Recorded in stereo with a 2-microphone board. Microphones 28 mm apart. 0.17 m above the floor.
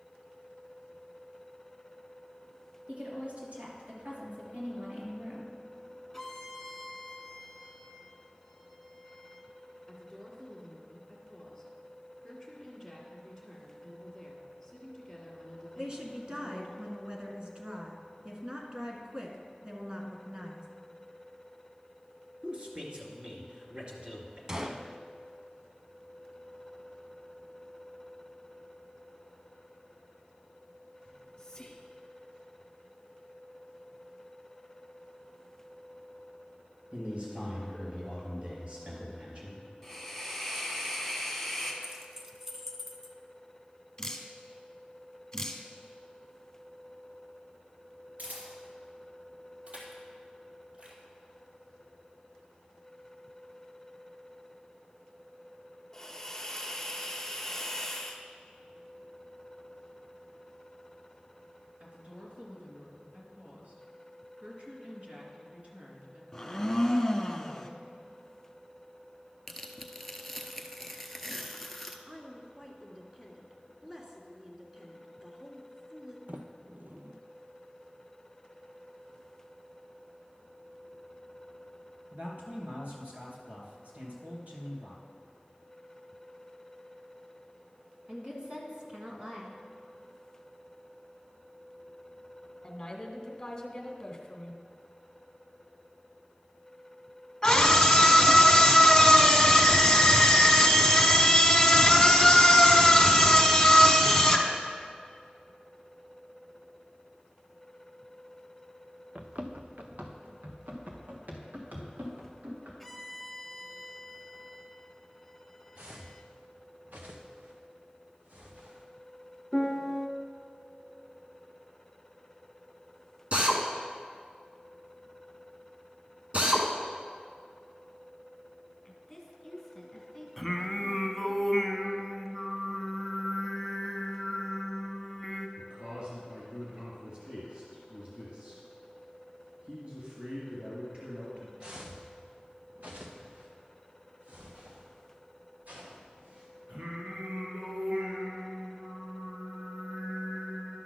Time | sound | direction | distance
2.9 | a woman speaking | 55° right (ahead or behind) | 3 m
6.1 | a violin | 10° left (ahead or behind) | 0.9 m
9.9 | a woman speaking | centre (ahead or behind) | 1.8 m
15.8 | a woman speaking | 25° right (ahead or behind) | 1.5 m
22.4 | a man speaking | 35° right (ahead or behind) | 2.0 m
24.5 | a gunshot | 15° right (ahead or behind) | 0.5 m
31.1 | whispering | 25° left (ahead or behind) | 1.4 m
36.9 | a man speaking | 40° right (ahead or behind) | 3 m
39.8 | a hiss | 5° right (ahead or behind) | 1.7 m
41.8 | keys jangling | 10° right (ahead or behind) | 0.9 m
44.0 | dripping | 20° left (ahead or behind) | 1.1 m
48.2 | a camera shutter | 65° right (ahead or behind) | 3 m
49.7 | crushing | 40° right (ahead or behind) | 2.5 m
55.9 | a hiss | 20° left (ahead or behind) | 1.3 m
61.8 | a woman speaking | 50° right (ahead or behind) | 2.5 m
66.3 | a blender | 15° left (ahead or behind) | 0.7 m
69.5 | tearing paper | 5° left (ahead or behind) | 0.8 m
72.1 | a woman speaking | 20° right (ahead or behind) | 1.8 m
76.3 | a sliding door | 85° right | 0.6 m
82.1 | a man speaking | 60° right (ahead or behind) | 3 m
88.1 | a woman speaking | 35° right (ahead or behind) | 1.8 m
92.6 | a woman speaking | 25° left (ahead or behind) | 1.1 m
97.4 | a scream | 15° left (ahead or behind) | 1.1 m
109.2 | running footsteps | 55° right (ahead or behind) | 0.8 m
112.8 | a violin | 5° left (ahead or behind) | 0.5 m
115.8 | footsteps | 55° right (ahead or behind) | 1.3 m
119.5 | a piano | 5° left (ahead or behind) | 0.9 m
123.3 | a drill | 45° right (ahead or behind) | 1.1 m
128.8 | a woman speaking | 10° left (ahead or behind) | 1.8 m
130.4 | singing | centre (ahead or behind) | 0.6 m
135.6 | a man speaking | 40° right (ahead or behind) | 2.5 m
141.6 | footsteps | 35° right (ahead or behind) | 1.4 m
146.7 | singing | 60° right (ahead or behind) | 3 m